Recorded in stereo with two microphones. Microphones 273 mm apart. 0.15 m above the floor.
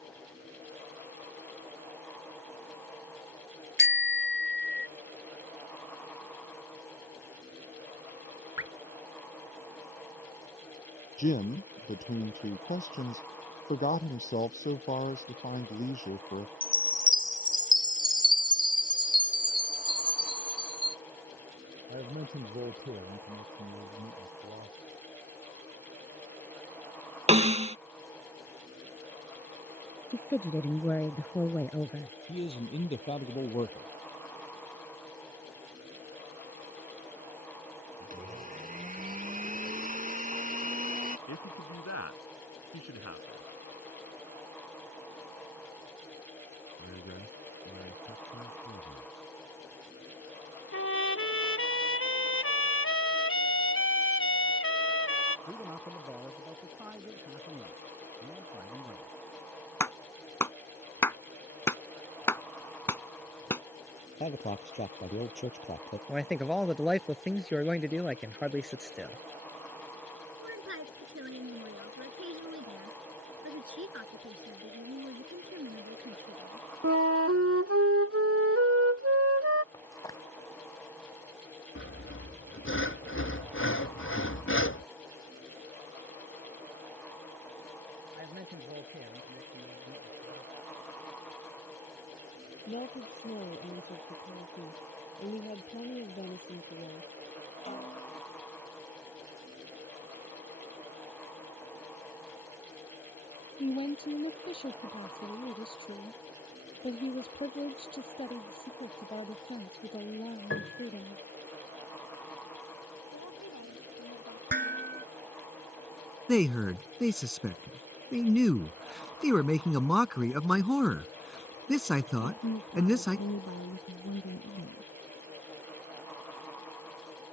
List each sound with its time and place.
3.8 s a bicycle bell: 45° left (ahead or behind)
8.6 s dripping: 10° right (ahead or behind)
11.2 s a man speaking: 30° left (ahead or behind)
16.6 s a chime: 5° right (ahead or behind)
21.9 s a man speaking: 30° right (ahead or behind)
27.3 s a snare drum: 25° right (ahead or behind)
30.1 s a woman speaking: 10° left (ahead or behind)
32.3 s a man speaking: 20° left (ahead or behind)
38.0 s a blender: 30° right (ahead or behind)
41.3 s a man speaking: 60° left (ahead or behind)
46.8 s a man speaking: 40° left (ahead or behind)
50.7 s a trumpet: 50° left (ahead or behind)
55.5 s a man speaking: 10° right (ahead or behind)
59.8 s a clap: 10° left (ahead or behind)
64.2 s a man speaking: 25° left (ahead or behind)
66.1 s a man speaking: centre (ahead or behind)
70.4 s a woman speaking: 50° right (ahead or behind)
76.8 s a flute: 55° right (ahead or behind)
79.7 s frying: 15° left (ahead or behind)
81.8 s sawing: 50° left (ahead or behind)
88.2 s a man speaking: 35° right (ahead or behind)
92.7 s a woman speaking: 25° left (ahead or behind)
97.7 s a snare drum: 20° left (ahead or behind)
103.6 s a woman speaking: 20° left (ahead or behind)
110.5 s a piano: 50° left (ahead or behind)
113.1 s a woman speaking: 80° left
114.5 s dishes clattering: 40° right (ahead or behind)
116.3 s a man speaking: centre (ahead or behind)
122.2 s a woman speaking: 60° left (ahead or behind)